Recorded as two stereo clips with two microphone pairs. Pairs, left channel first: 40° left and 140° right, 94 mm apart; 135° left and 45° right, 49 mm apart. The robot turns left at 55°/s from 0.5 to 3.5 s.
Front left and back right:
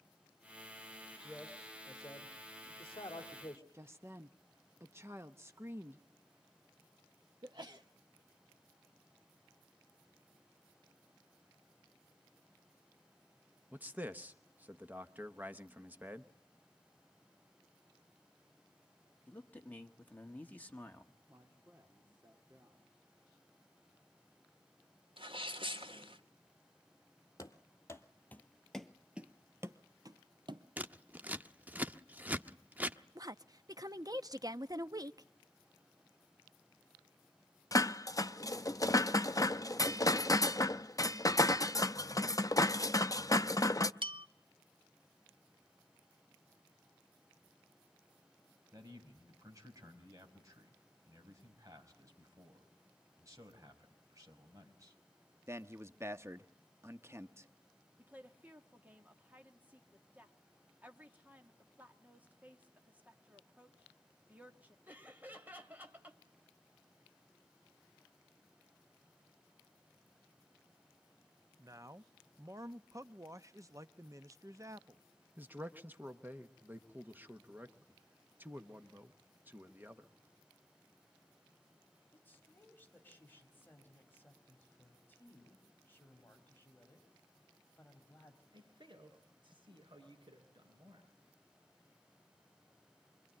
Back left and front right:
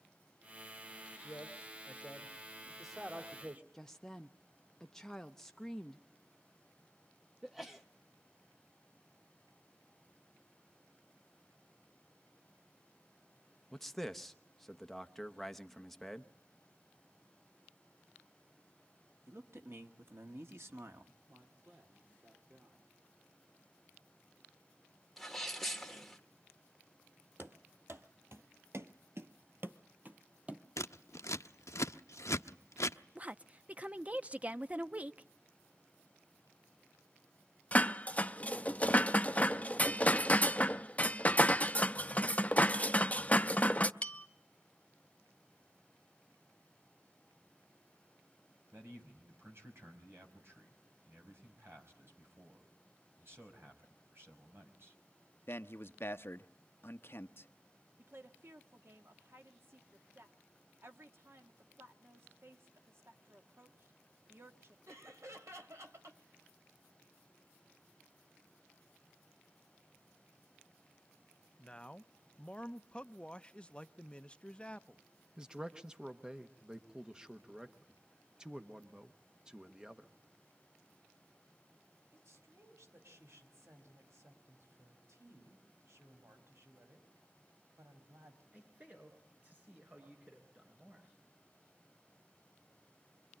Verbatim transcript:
Yes, I said. It's a sad occupation. Just then, a child screamed. "What's this?" said the doctor, rising from his bed. He looked at me with an uneasy smile. My friend sat down. What? Become engaged again within a week? That evening, the prince returned to the apple tree, and everything passed as before, and so it happened for several nights. Then he was battered, unkempt. He played a fearful game of hide-and-seek with death. Every time with the flat-nosed face of the spectre approached, the urchin... Now, Marm Pugwash is like the minister's apple. His directions were obeyed, and they pulled ashore directly. Two in one boat, two in the other. It's strange that she should send an acceptance for tea, she remarked as she read it. But I'm glad I failed to see how you could have done more.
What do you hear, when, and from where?
1.2 s a man speaking: 125° left, 2.0 m; by 3.6 s straight ahead, 2.0 m
3.7 s a woman speaking: 160° right, 0.6 m
7.4 s a sneeze: 135° right, 0.7 m
13.7 s a man speaking: 150° right, 1.0 m
19.3 s a man speaking: 30° right, 1.4 m
21.3 s a man speaking: 80° right, 2.5 m
25.2 s a sneeze: 140° right, 3 m
27.4 s running footsteps: 5° right, 1.9 m; by 30.6 s 110° right, 1.6 m
30.8 s scissors: 150° left, 0.6 m
33.1 s a woman speaking: 100° right, 0.7 m
37.7 s dishes clattering: 80° left, 0.5 m
44.0 s a bell: 160° right, 1.0 m
48.7 s a man speaking: 85° right, 5.5 m
55.5 s a man speaking: 165° left, 0.9 m
58.0 s a woman speaking: 65° right, 1.8 m
64.9 s laughter: 65° right, 3 m
71.6 s a man speaking: 170° right, 0.6 m
75.4 s a man speaking: 100° right, 1.1 m
82.1 s a woman speaking: 25° right, 4 m
88.5 s a man speaking: 100° right, 8.5 m